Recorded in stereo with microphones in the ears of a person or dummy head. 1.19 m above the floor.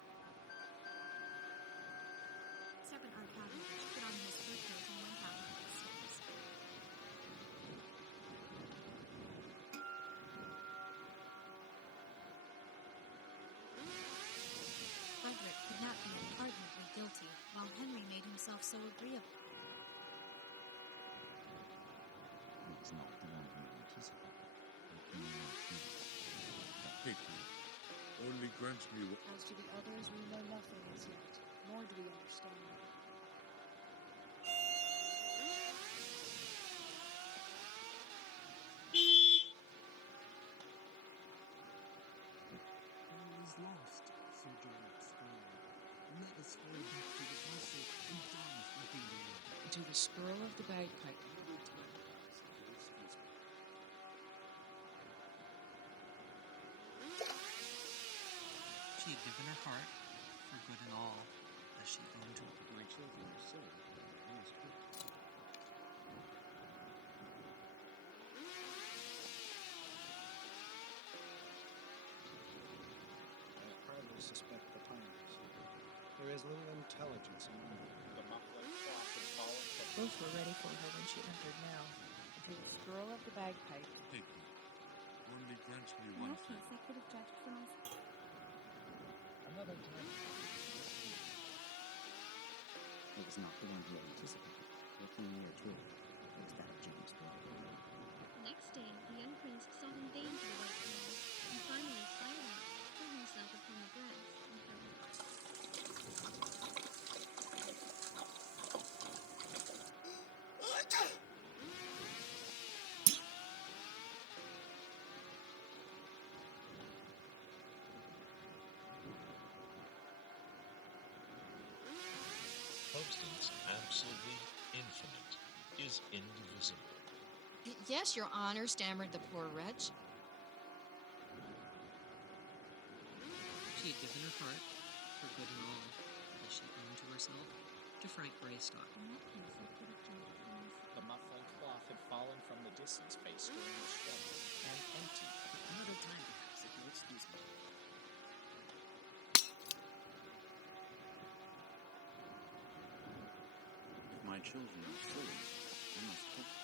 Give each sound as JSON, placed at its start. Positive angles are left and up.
{"t": 0.2, "sound": "a flute", "side_deg": 60}
{"t": 2.8, "sound": "a woman speaking", "side_deg": -80}
{"t": 9.7, "sound": "a guitar", "side_deg": -75}
{"t": 15.2, "sound": "a woman speaking", "side_deg": 80}
{"t": 19.3, "sound": "a trumpet", "side_deg": 15}
{"t": 22.7, "sound": "a man speaking", "side_deg": -85}
{"t": 27.0, "sound": "a man speaking", "side_deg": 70}
{"t": 29.3, "sound": "a woman speaking", "side_deg": -25}
{"t": 34.4, "sound": "a violin", "side_deg": -40}
{"t": 38.9, "sound": "a car horn", "side_deg": 45}
{"t": 43.1, "sound": "a man speaking", "side_deg": 45}
{"t": 49.6, "sound": "a woman speaking", "side_deg": -50}
{"t": 51.2, "sound": "a man speaking", "side_deg": -80}
{"t": 57.2, "sound": "a splash", "side_deg": 25}
{"t": 59.0, "sound": "a man speaking", "side_deg": -85}
{"t": 62.6, "sound": "a man speaking", "side_deg": -45}
{"t": 64.9, "sound": "chewing", "side_deg": 55}
{"t": 73.5, "sound": "a man speaking", "side_deg": -35}
{"t": 78.2, "sound": "a man speaking", "side_deg": 35}
{"t": 80.0, "sound": "a woman speaking", "side_deg": -75}
{"t": 82.4, "sound": "a woman speaking", "side_deg": -15}
{"t": 84.1, "sound": "a man speaking", "side_deg": 80}
{"t": 86.2, "sound": "a woman speaking", "side_deg": -35}
{"t": 87.8, "sound": "a clunk", "side_deg": -50}
{"t": 89.5, "sound": "a man speaking", "side_deg": 10}
{"t": 93.2, "sound": "a man speaking", "side_deg": 70}
{"t": 98.4, "sound": "a woman speaking", "side_deg": -25}
{"t": 105.0, "sound": "a splash", "side_deg": -50}
{"t": 110.0, "sound": "a sneeze", "side_deg": 55}
{"t": 113.1, "sound": "a clunk", "side_deg": -60}
{"t": 122.9, "sound": "a man speaking", "side_deg": 40}
{"t": 127.7, "sound": "a woman speaking", "side_deg": 0}
{"t": 133.8, "sound": "a man speaking", "side_deg": 65}
{"t": 138.9, "sound": "a woman speaking", "side_deg": -30}
{"t": 140.9, "sound": "a man speaking", "side_deg": -50}
{"t": 145.7, "sound": "a man speaking", "side_deg": 85}
{"t": 149.3, "sound": "breaking glass", "side_deg": 60}
{"t": 154.1, "sound": "a man speaking", "side_deg": -55}